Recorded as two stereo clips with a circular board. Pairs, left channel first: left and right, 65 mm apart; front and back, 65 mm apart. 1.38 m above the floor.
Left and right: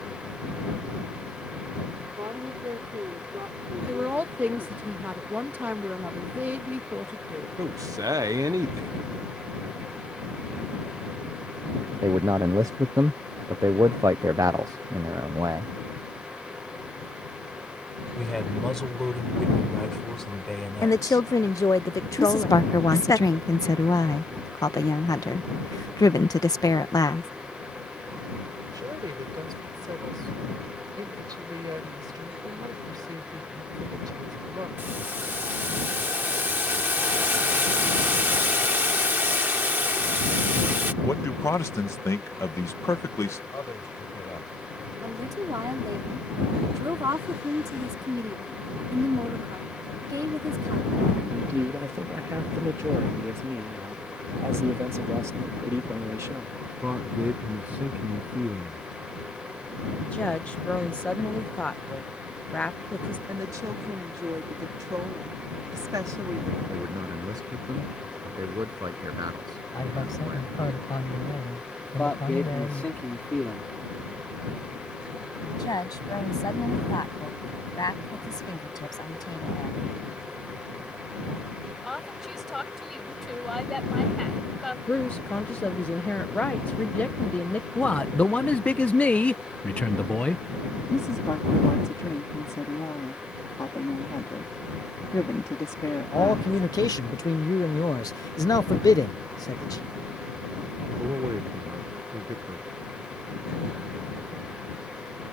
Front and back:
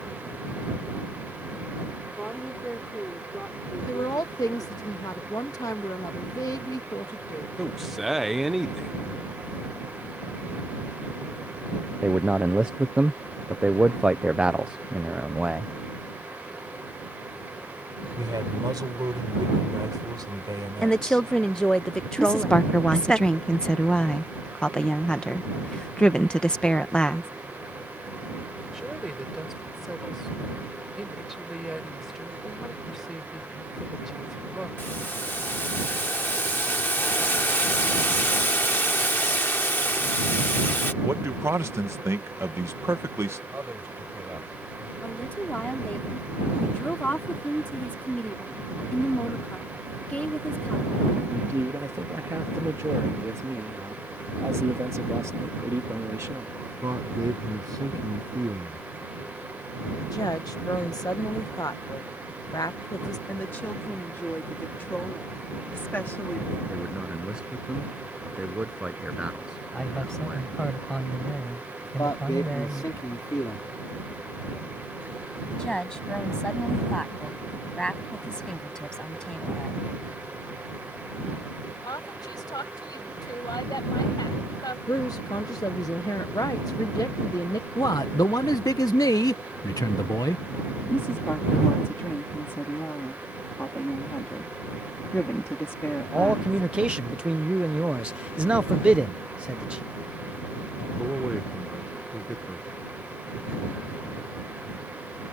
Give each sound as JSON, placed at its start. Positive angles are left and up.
{"t": 2.0, "sound": "a woman speaking", "azimuth_deg": -85}
{"t": 3.9, "sound": "a woman speaking", "azimuth_deg": -25}
{"t": 7.6, "sound": "a man speaking", "azimuth_deg": -95}
{"t": 12.0, "sound": "a man speaking", "azimuth_deg": -105}
{"t": 18.2, "sound": "a man speaking", "azimuth_deg": 175}
{"t": 20.8, "sound": "a woman speaking", "azimuth_deg": 75}
{"t": 22.2, "sound": "a woman speaking", "azimuth_deg": 75}
{"t": 28.7, "sound": "a woman speaking", "azimuth_deg": -95}
{"t": 34.8, "sound": "boiling", "azimuth_deg": -45}
{"t": 41.0, "sound": "a man speaking", "azimuth_deg": 130}
{"t": 43.5, "sound": "a man speaking", "azimuth_deg": 125}
{"t": 45.0, "sound": "a woman speaking", "azimuth_deg": -65}
{"t": 51.3, "sound": "a man speaking", "azimuth_deg": -135}
{"t": 56.6, "sound": "a man speaking", "azimuth_deg": -155}
{"t": 60.0, "sound": "a woman speaking", "azimuth_deg": 20}
{"t": 63.3, "sound": "a woman speaking", "azimuth_deg": -65}
{"t": 66.7, "sound": "a man speaking", "azimuth_deg": -105}
{"t": 69.7, "sound": "a man speaking", "azimuth_deg": 80}
{"t": 71.8, "sound": "a man speaking", "azimuth_deg": 20}
{"t": 75.5, "sound": "a woman speaking", "azimuth_deg": 80}
{"t": 81.8, "sound": "a woman speaking", "azimuth_deg": 0}
{"t": 84.9, "sound": "a woman speaking", "azimuth_deg": 20}
{"t": 87.8, "sound": "a man speaking", "azimuth_deg": 20}
{"t": 90.9, "sound": "a woman speaking", "azimuth_deg": 55}
{"t": 96.1, "sound": "a man speaking", "azimuth_deg": 105}
{"t": 101.0, "sound": "a man speaking", "azimuth_deg": -95}